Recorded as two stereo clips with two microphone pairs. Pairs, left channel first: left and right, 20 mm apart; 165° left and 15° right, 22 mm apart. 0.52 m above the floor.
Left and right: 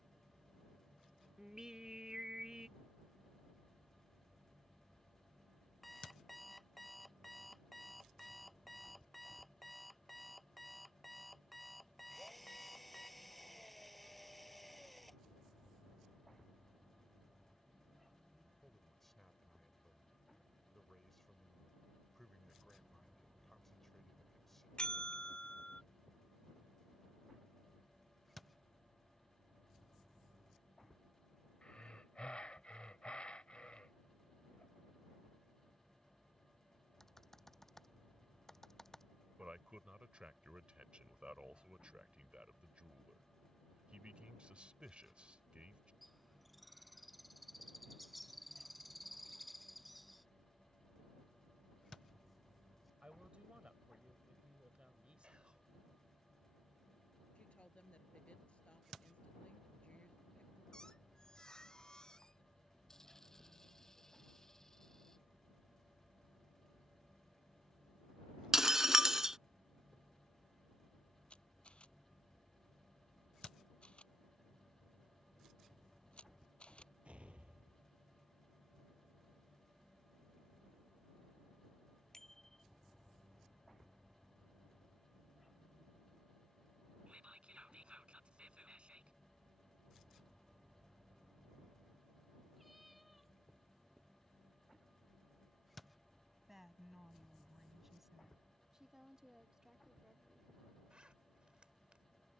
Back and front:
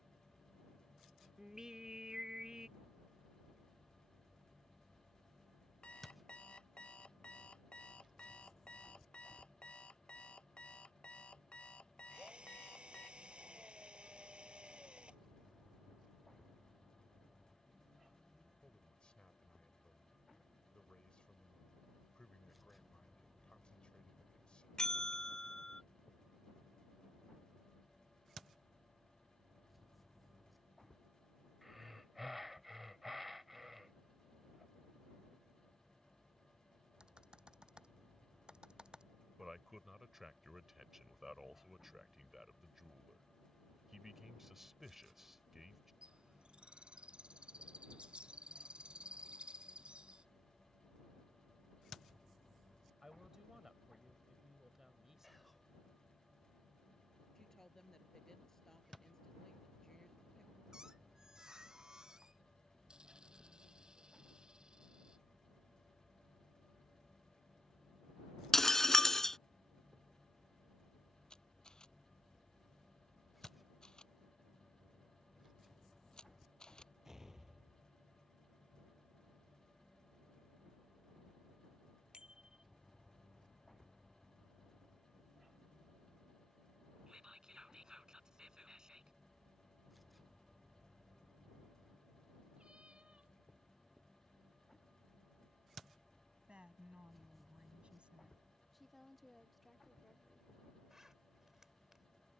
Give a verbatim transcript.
Snap and I had the, the rays from the moon, proving that Grant Mind had concentrated a considerable. But I could not attract your attention without also attracting that of the jeweler. He became suspicious, gave... I will do one up for you if you will tell me something. You told them that if they didn't stop it instantly, Junior's would pick them up. Bad, naughty old brain, she said. She fell into an abstracted reverie.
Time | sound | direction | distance
1.4 | singing | 45° right | ?
5.8 | an alarm clock | straight behind | ?
12.1 | a drill | 10° left | ?
18.6 | a man speaking | 175° left | ?
24.8 | a bell | 125° left | ?
31.6 | breathing | 70° left | ?
37.0 | typing on a keyboard | 25° left | ?
39.4 | a man speaking | 80° right | ?
46.0 | a bird | 5° left | ?
53.0 | a woman speaking | 75° right | ?
55.2 | whispering | 105° right | ?
57.4 | a woman speaking | 105° left | ?
60.7 | a squeak | 40° left | ?
62.9 | a dropped coin | 30° left | ?
68.5 | breaking glass | 140° right | ?
71.3 | a camera shutter | 125° left | ?
77.0 | an explosion | 80° right | ?
82.1 | a bicycle bell | 30° left | ?
87.1 | whispering | 60° right | ?
92.6 | a cat meowing | 5° left | ?
96.5 | a woman speaking | 10° right | ?
98.7 | a woman speaking | 110° right | ?
100.9 | a zipper | 70° right | ?